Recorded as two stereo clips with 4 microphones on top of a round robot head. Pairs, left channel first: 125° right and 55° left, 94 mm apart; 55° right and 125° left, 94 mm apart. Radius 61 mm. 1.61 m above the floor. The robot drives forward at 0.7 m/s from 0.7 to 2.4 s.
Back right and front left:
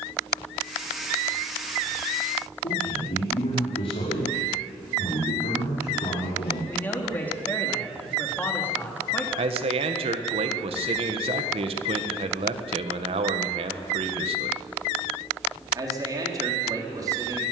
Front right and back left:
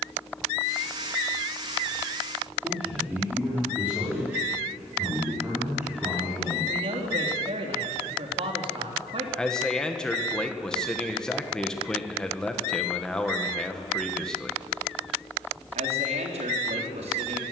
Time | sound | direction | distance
2.6 | a man speaking | 160° right | 5 m
6.7 | a man speaking | 160° left | 3.5 m
9.4 | a man speaking | 30° left | 1.9 m
15.8 | a man speaking | 110° left | 4 m